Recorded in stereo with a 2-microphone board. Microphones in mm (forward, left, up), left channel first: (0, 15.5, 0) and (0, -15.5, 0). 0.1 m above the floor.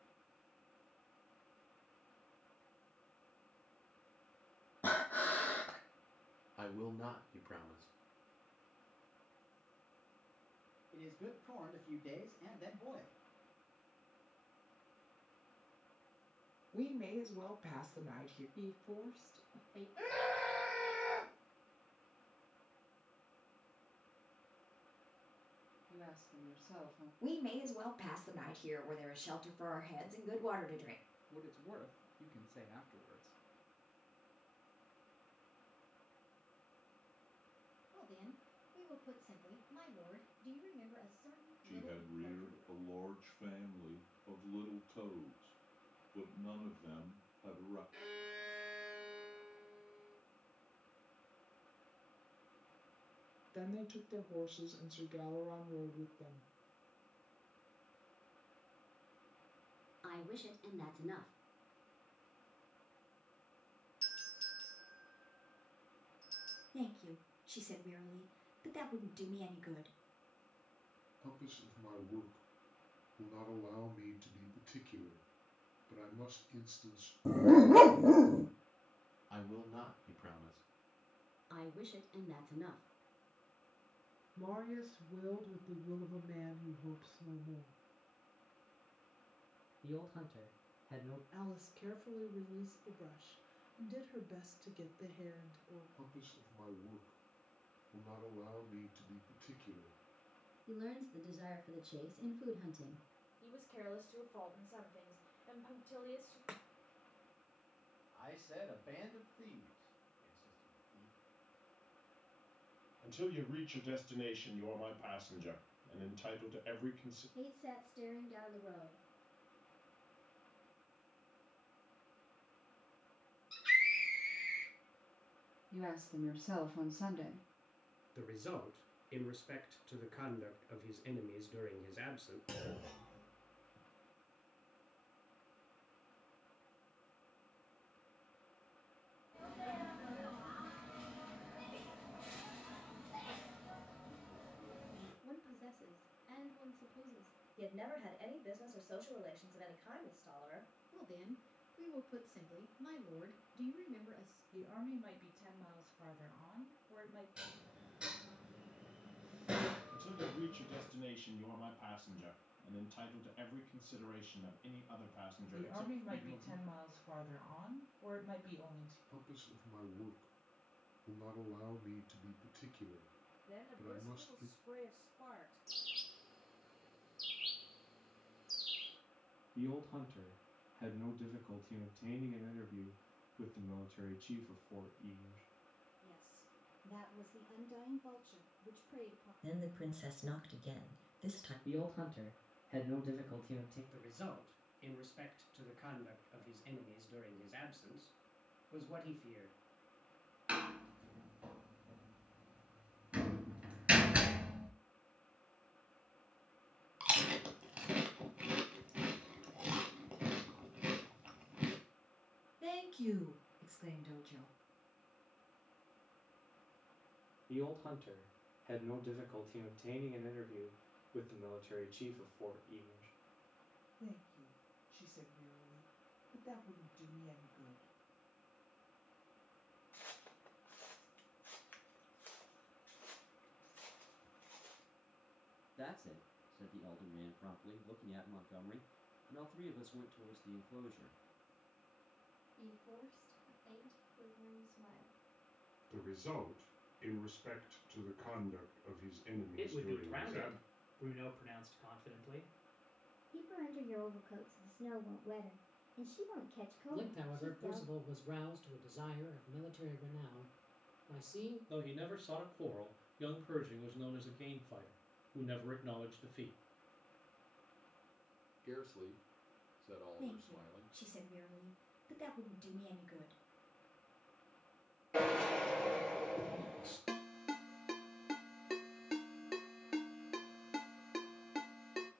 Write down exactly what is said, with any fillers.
I will not, you promise. It is good corned a few days and then boiled. We may as well pass the night here. He forced a faint. You asked them yourself, huh? We may as well pass the night here where there is shelter for our heads and good water to drink. What it's worth, you can say afterwards. Well then, we will put simply, my lord, do you remember a certain She had reared a large family of little toads, but none of them had a right. Then they took their horses, and Sir Galeron rode with them. I wish it, and that's enough. Thank you, she said wearily, but that wouldn't do me any good. The purpose of my work will not allow me to be particular, but I must instance... I will not, you promise. I wish it, and that's enough. Marius willed with the will of a man who hopes no more. The old hunter had no... Alice carefully released the brush and did her best to get the hair into order. The purpose of my work will not allow me to be particular. He learns the desire for the chase in food hunting. He was careless to a fault in some things, and punctilious to... I said a band of thieves, insisted the thief. Until you reach your destination, you are my passenger, and entitled to every consideration. Kate sat staring down the road. You asked them yourself on Sunday. The result, in respect to the conduct of his enemies during his absence... One possesses, and one supposes. He had never had any business or social relations of any kind with Stollerer. Well then, we will put simply, my lord, do you remember us? The army might be ten miles farther on, or it might... Until you reach your destination, you are my passenger, and entitled to every consideration of any other passenger. The army might be ten miles farther on, or it might be only two. The purpose of my work will not allow me to be particular. Then a brisk little spray of sparks. The old hunter had no difficulty in obtaining an interview with the military chief of Fort Inge. Yes, that was the undying vulture which preyed upon... Then the princess knocked again, this time... The old hunter had no difficulty in obtaining... The result, in respect to the conduct of his enemies during his absence, was what he feared. Thank you, exclaimed Ojo. The old hunter had no difficulty in obtaining an interview with the military chief of Fort Inge. Thank you, she said wearily, but that wouldn't do me any good. That's it, said the elder man promptly, looking at Montgomery, and all three of us went towards the enclosure. He forced a faint, quivering smile. The result, in respect to the conduct of his enemies... It would be grounded, Bruno pronounced confidently. Keep her under your overcoat so the snow won't wet her, and she won't catch cold. Licked, however, Percival was roused to a desire of military renown by seeing... Though he never sought a quarrel, young Pershing was known as a game fighter, who never acknowledged defeat. Scarcely, said Oliver, Thank smiling. You, she said wearily, but that wouldn't do me any good.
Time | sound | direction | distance
4.8 | breathing | 75° left (ahead or behind) | 0.8 m
6.6 | a man speaking | 40° left (ahead or behind) | 1.7 m
10.9 | a man speaking | 30° left (ahead or behind) | 2.5 m
16.7 | a woman speaking | 15° right (ahead or behind) | 1.4 m
18.6 | a woman speaking | 5° left (ahead or behind) | 2.5 m
20.0 | a scream | 40° left (ahead or behind) | 3 m
25.9 | a woman speaking | 35° left (ahead or behind) | 2.0 m
27.2 | a woman speaking | 20° left (ahead or behind) | 1.6 m
31.3 | a man speaking | 20° left (ahead or behind) | 1.3 m
37.9 | a woman speaking | 55° left (ahead or behind) | 3 m
41.6 | a man speaking | 35° left (ahead or behind) | 3 m
47.9 | a violin | 25° right (ahead or behind) | 2.0 m
53.5 | a woman speaking | 5° right (ahead or behind) | 1.4 m
60.0 | a woman speaking | 15° left (ahead or behind) | 1.6 m
64.0 | a doorbell | 25° left (ahead or behind) | 2.5 m
66.7 | a woman speaking | centre (ahead or behind) | 1.4 m
71.2 | a man speaking | 35° left (ahead or behind) | 1.9 m
77.2 | a dog barking | 5° right (ahead or behind) | 0.8 m
79.3 | a man speaking | 5° left (ahead or behind) | 2.5 m
81.5 | a woman speaking | 15° right (ahead or behind) | 1.4 m
84.4 | a woman speaking | 15° right (ahead or behind) | 1.7 m
89.8 | a man speaking | 20° right (ahead or behind) | 1.6 m
91.3 | a woman speaking | 5° right (ahead or behind) | 1.4 m
96.0 | a man speaking | 45° left (ahead or behind) | 1.9 m
100.7 | a woman speaking | 25° right (ahead or behind) | 1.5 m
103.4 | a woman speaking | 60° left (ahead or behind) | 3 m
106.5 | chopping | 25° right (ahead or behind) | 1.1 m
108.1 | a man speaking | 45° left (ahead or behind) | 2.5 m
113.0 | a man speaking | 10° left (ahead or behind) | 2 m
117.3 | a woman speaking | 10° left (ahead or behind) | 1.7 m
123.5 | a scream | 5° left (ahead or behind) | 1.1 m
125.7 | a woman speaking | 45° left (ahead or behind) | 2.5 m
128.2 | a man speaking | 5° left (ahead or behind) | 1.3 m
132.5 | a clunk | 20° left (ahead or behind) | 1.2 m
139.3 | a sneeze | 40° left (ahead or behind) | 3 m
145.2 | a woman speaking | 15° left (ahead or behind) | 1.4 m
147.6 | a woman speaking | 5° right (ahead or behind) | 1.9 m
150.9 | a woman speaking | 5° left (ahead or behind) | 1.5 m
154.5 | a woman speaking | 20° right (ahead or behind) | 1.2 m
157.4 | dishes clattering | 25° right (ahead or behind) | 1.0 m
159.9 | a man speaking | 50° left (ahead or behind) | 3 m
165.5 | a woman speaking | 40° left (ahead or behind) | 1.9 m
169.1 | a man speaking | 5° left (ahead or behind) | 1.1 m
173.5 | a woman speaking | 50° left (ahead or behind) | 2.5 m
175.7 | a bird | 5° right (ahead or behind) | 0.7 m
179.6 | a man speaking | 50° left (ahead or behind) | 3 m
186.0 | a woman speaking | 55° left (ahead or behind) | 2.5 m
189.4 | a woman speaking | 25° right (ahead or behind) | 1.1 m
191.7 | a man speaking | 35° left (ahead or behind) | 1.3 m
193.9 | a man speaking | 5° left (ahead or behind) | 2 m
200.5 | a door slam | 35° right (ahead or behind) | 1.0 m
207.0 | chewing | 35° right (ahead or behind) | 1.1 m
212.6 | a woman speaking | 5° right (ahead or behind) | 1.7 m
217.5 | a man speaking | 35° left (ahead or behind) | 2.5 m
224.0 | a woman speaking | 60° left (ahead or behind) | 2.5 m
229.9 | footsteps | 80° left | 0.8 m
235.8 | a man speaking | 25° left (ahead or behind) | 1.1 m
242.6 | a woman speaking | 40° left (ahead or behind) | 3 m
245.9 | a man speaking | 5° right (ahead or behind) | 2.5 m
249.6 | a man speaking | 20° left (ahead or behind) | 2.5 m
253.3 | a woman speaking | 35° left (ahead or behind) | 2.5 m
256.9 | a man speaking | centre (ahead or behind) | 2.5 m
261.7 | a man speaking | 15° left (ahead or behind) | 1.5 m
268.6 | a man speaking | 20° left (ahead or behind) | 1.6 m
270.2 | a woman speaking | 35° left (ahead or behind) | 1.8 m
275.1 | a drill | 40° left (ahead or behind) | 2 m
277.1 | a ringtone | 5° left (ahead or behind) | 0.7 m